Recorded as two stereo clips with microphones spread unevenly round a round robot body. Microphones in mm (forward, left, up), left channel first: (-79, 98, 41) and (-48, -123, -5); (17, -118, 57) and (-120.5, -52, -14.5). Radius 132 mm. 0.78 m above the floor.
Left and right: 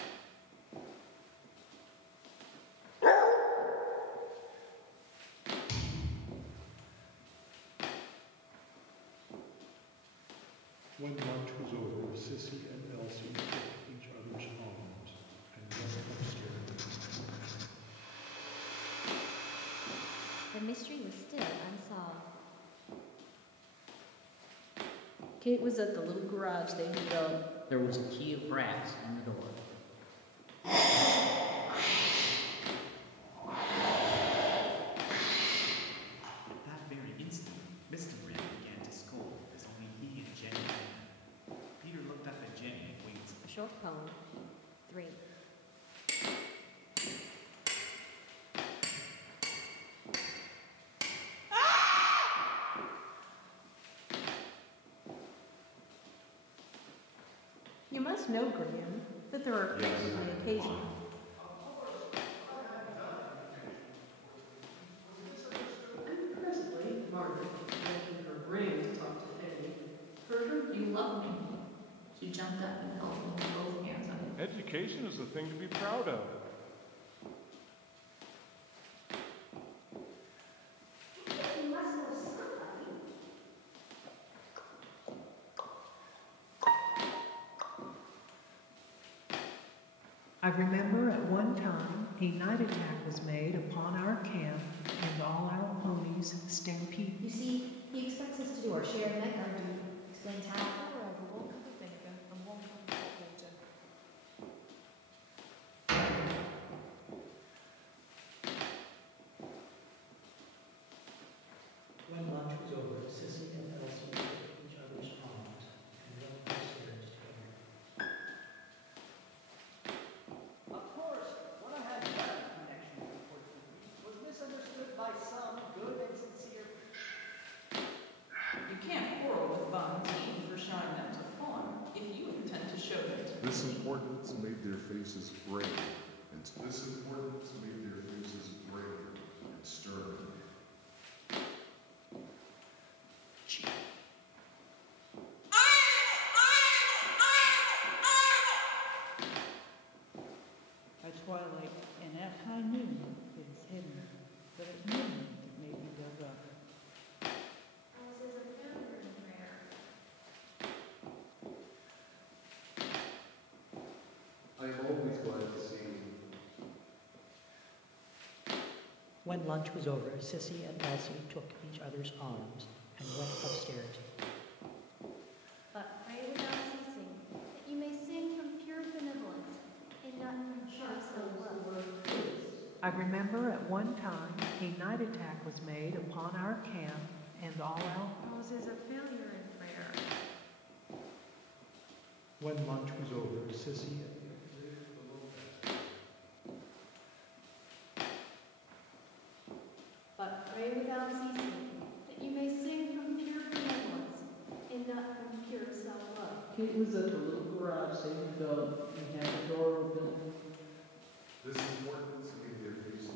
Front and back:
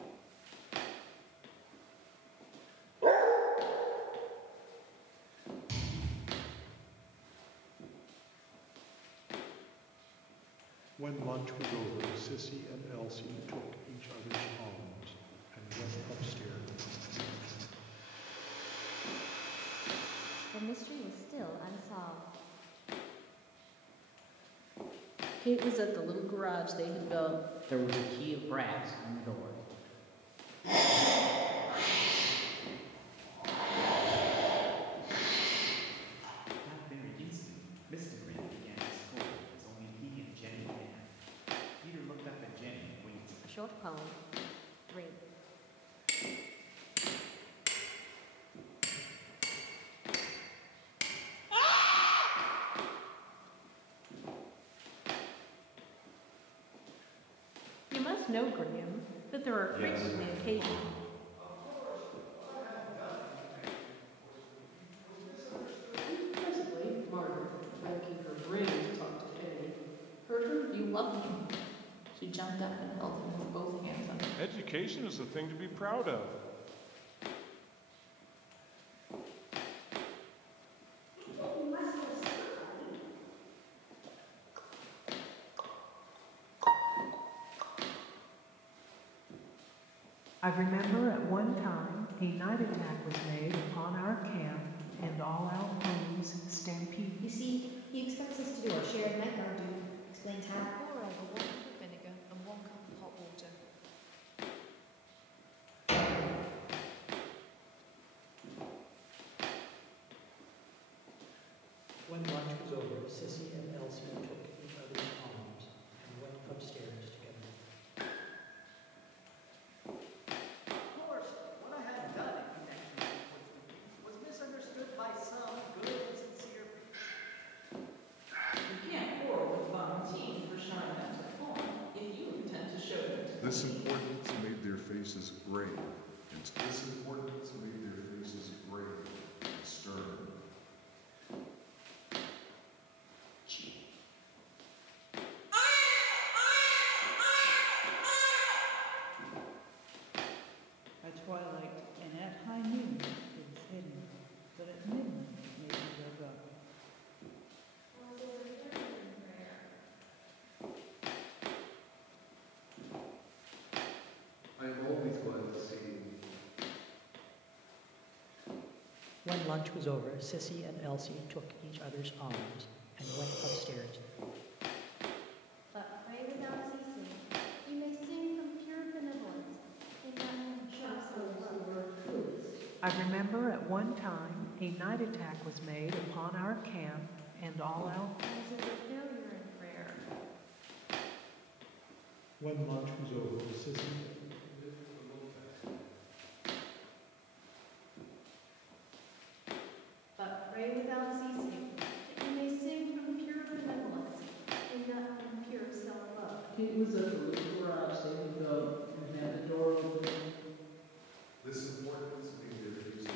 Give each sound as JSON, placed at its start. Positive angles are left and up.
{"t": 3.0, "sound": "a dog barking", "azimuth_deg": 75, "distance_m": 0.6}
{"t": 5.7, "sound": "a thud", "azimuth_deg": 75, "distance_m": 2.5}
{"t": 11.0, "sound": "a man speaking", "azimuth_deg": -125, "distance_m": 1.3}
{"t": 15.7, "sound": "writing", "azimuth_deg": 140, "distance_m": 0.6}
{"t": 17.8, "sound": "a hair dryer", "azimuth_deg": -55, "distance_m": 3.5}
{"t": 20.5, "sound": "a woman speaking", "azimuth_deg": 90, "distance_m": 0.6}
{"t": 25.4, "sound": "a woman speaking", "azimuth_deg": -160, "distance_m": 0.8}
{"t": 27.7, "sound": "a man speaking", "azimuth_deg": 100, "distance_m": 0.9}
{"t": 30.6, "sound": "breathing", "azimuth_deg": 10, "distance_m": 3.0}
{"t": 36.5, "sound": "a man speaking", "azimuth_deg": 95, "distance_m": 1.2}
{"t": 43.4, "sound": "a woman speaking", "azimuth_deg": 125, "distance_m": 0.6}
{"t": 46.1, "sound": "hammering", "azimuth_deg": -20, "distance_m": 1.1}
{"t": 51.5, "sound": "a scream", "azimuth_deg": -100, "distance_m": 1.0}
{"t": 57.9, "sound": "a woman speaking", "azimuth_deg": -175, "distance_m": 0.8}
{"t": 59.7, "sound": "a man speaking", "azimuth_deg": 180, "distance_m": 2.5}
{"t": 61.4, "sound": "a man speaking", "azimuth_deg": 90, "distance_m": 4.0}
{"t": 66.1, "sound": "a woman speaking", "azimuth_deg": -95, "distance_m": 2.5}
{"t": 70.7, "sound": "a woman speaking", "azimuth_deg": -95, "distance_m": 1.8}
{"t": 74.4, "sound": "a man speaking", "azimuth_deg": -150, "distance_m": 0.7}
{"t": 81.2, "sound": "a woman speaking", "azimuth_deg": -10, "distance_m": 3.5}
{"t": 84.1, "sound": "ticking", "azimuth_deg": 155, "distance_m": 0.9}
{"t": 86.7, "sound": "a piano", "azimuth_deg": -125, "distance_m": 0.5}
{"t": 90.4, "sound": "a woman speaking", "azimuth_deg": 100, "distance_m": 0.7}
{"t": 97.2, "sound": "a woman speaking", "azimuth_deg": -85, "distance_m": 1.0}
{"t": 100.8, "sound": "a woman speaking", "azimuth_deg": -140, "distance_m": 1.2}
{"t": 105.9, "sound": "a door slam", "azimuth_deg": -85, "distance_m": 1.0}
{"t": 112.1, "sound": "a man speaking", "azimuth_deg": -120, "distance_m": 2.5}
{"t": 118.0, "sound": "a piano", "azimuth_deg": 100, "distance_m": 0.6}
{"t": 120.7, "sound": "a man speaking", "azimuth_deg": -15, "distance_m": 1.3}
{"t": 126.9, "sound": "breathing", "azimuth_deg": -120, "distance_m": 1.0}
{"t": 128.7, "sound": "a woman speaking", "azimuth_deg": 95, "distance_m": 1.9}
{"t": 133.4, "sound": "a man speaking", "azimuth_deg": -25, "distance_m": 0.5}
{"t": 136.6, "sound": "a man speaking", "azimuth_deg": -100, "distance_m": 2.0}
{"t": 143.5, "sound": "whispering", "azimuth_deg": 60, "distance_m": 0.5}
{"t": 145.5, "sound": "a baby crying", "azimuth_deg": 75, "distance_m": 1.0}
{"t": 151.0, "sound": "a woman speaking", "azimuth_deg": 165, "distance_m": 0.8}
{"t": 157.9, "sound": "a woman speaking", "azimuth_deg": 50, "distance_m": 2.5}
{"t": 164.6, "sound": "a man speaking", "azimuth_deg": -10, "distance_m": 1.8}
{"t": 169.2, "sound": "a man speaking", "azimuth_deg": -160, "distance_m": 0.6}
{"t": 173.0, "sound": "breathing", "azimuth_deg": -40, "distance_m": 0.7}
{"t": 175.7, "sound": "a woman speaking", "azimuth_deg": -165, "distance_m": 1.8}
{"t": 180.6, "sound": "a woman speaking", "azimuth_deg": 55, "distance_m": 2.5}
{"t": 182.8, "sound": "a woman speaking", "azimuth_deg": -155, "distance_m": 0.8}
{"t": 188.2, "sound": "a woman speaking", "azimuth_deg": 100, "distance_m": 1.0}
{"t": 192.4, "sound": "a man speaking", "azimuth_deg": -25, "distance_m": 0.9}
{"t": 194.2, "sound": "a man speaking", "azimuth_deg": 20, "distance_m": 2.0}
{"t": 200.2, "sound": "a woman speaking", "azimuth_deg": 165, "distance_m": 2.0}
{"t": 206.5, "sound": "a woman speaking", "azimuth_deg": 5, "distance_m": 0.8}
{"t": 211.4, "sound": "a man speaking", "azimuth_deg": -5, "distance_m": 2.5}